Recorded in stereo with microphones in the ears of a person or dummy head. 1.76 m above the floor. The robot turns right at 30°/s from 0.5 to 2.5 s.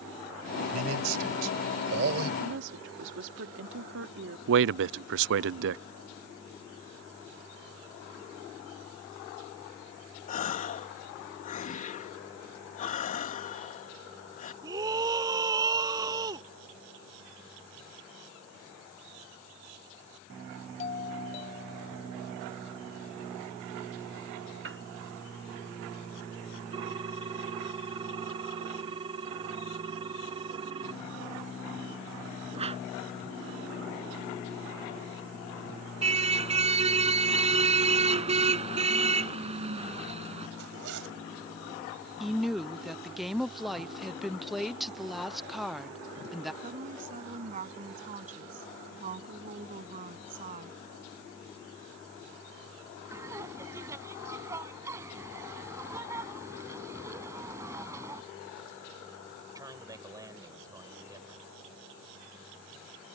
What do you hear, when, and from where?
0.7 s a man speaking: 110° right; by 2.3 s 60° right
2.4 s a woman speaking: 65° right (ahead or behind); by 4.4 s 70° right (ahead or behind)
4.5 s a man speaking: 65° right (ahead or behind)
10.3 s a gasp: 50° left (ahead or behind)
14.6 s a scream: 25° right (ahead or behind)
20.8 s a doorbell: 35° left (ahead or behind)
24.6 s a piano: 70° right (ahead or behind)
26.7 s a ringtone: 25° right (ahead or behind)
32.5 s a whoosh: 30° right (ahead or behind)
36.0 s a car horn: 30° right (ahead or behind)
40.6 s a zipper: 65° right (ahead or behind)
42.2 s a woman speaking: 5° right (ahead or behind)
46.6 s a woman speaking: 40° right (ahead or behind)
53.1 s laughter: 20° right (ahead or behind)
59.5 s a man speaking: 15° right (ahead or behind)